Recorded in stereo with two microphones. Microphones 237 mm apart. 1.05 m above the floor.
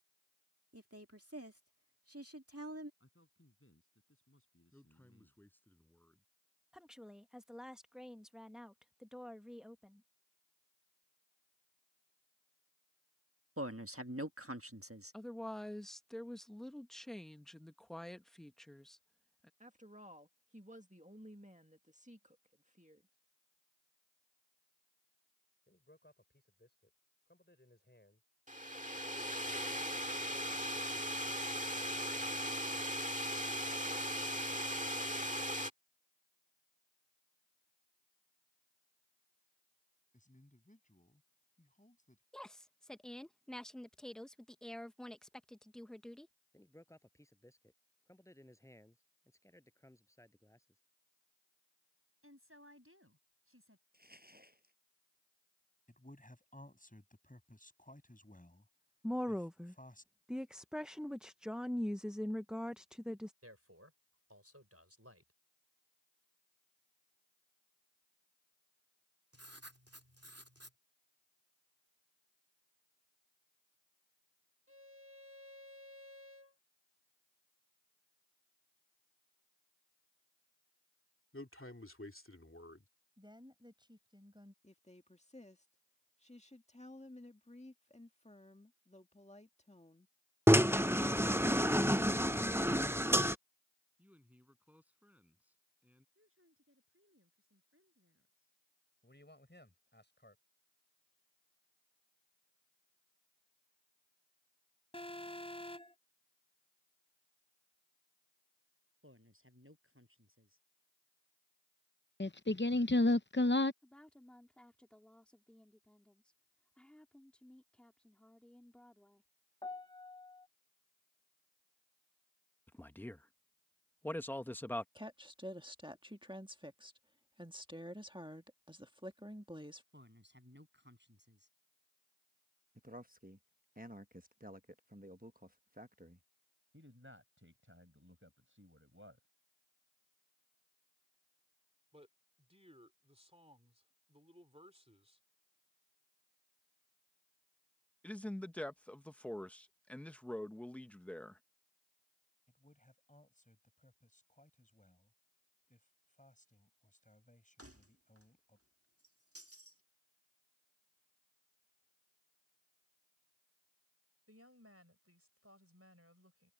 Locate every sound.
0.7 s a woman speaking: 80° right
3.0 s a man speaking: 65° left (ahead or behind)
4.7 s a man speaking: 10° left (ahead or behind)
6.7 s a woman speaking: centre (ahead or behind)
13.6 s a woman speaking: 70° right (ahead or behind)
15.1 s a woman speaking: centre (ahead or behind)
19.6 s a woman speaking: 30° right (ahead or behind)
25.7 s a man speaking: 45° left (ahead or behind)
28.5 s a hair dryer: 35° right (ahead or behind)
40.1 s a man speaking: 35° left (ahead or behind)
42.3 s a woman speaking: 5° left (ahead or behind)
46.5 s a man speaking: 10° left (ahead or behind)
52.2 s a woman speaking: 65° right (ahead or behind)
53.9 s crumpling: 40° right (ahead or behind)
55.9 s a man speaking: 35° left (ahead or behind)
59.0 s a woman speaking: 5° right (ahead or behind)
63.4 s a man speaking: 85° right
69.3 s writing: 90° right
74.7 s a violin: 60° right (ahead or behind)
81.3 s a man speaking: 60° left (ahead or behind)
83.2 s a woman speaking: 20° right (ahead or behind)
84.6 s a woman speaking: 30° left (ahead or behind)
90.5 s a drill: 10° right (ahead or behind)
94.0 s a man speaking: 5° right (ahead or behind)
96.2 s a woman speaking: 60° right (ahead or behind)
99.0 s a man speaking: 45° left (ahead or behind)
104.9 s an alarm: 25° left (ahead or behind)
109.0 s a woman speaking: 60° right (ahead or behind)
112.2 s singing: 50° left (ahead or behind)
113.8 s a woman speaking: 5° left (ahead or behind)
119.6 s a piano: 20° left (ahead or behind)
122.7 s a man speaking: 10° left (ahead or behind)
125.0 s a woman speaking: 20° right (ahead or behind)
129.9 s a woman speaking: 50° right (ahead or behind)
132.8 s a man speaking: 35° right (ahead or behind)
136.7 s a man speaking: 55° right (ahead or behind)
141.9 s a man speaking: 25° right (ahead or behind)
148.0 s a man speaking: 5° left (ahead or behind)
152.5 s a man speaking: 35° left (ahead or behind)
157.6 s keys jangling: 75° right (ahead or behind)
164.3 s a woman speaking: 80° right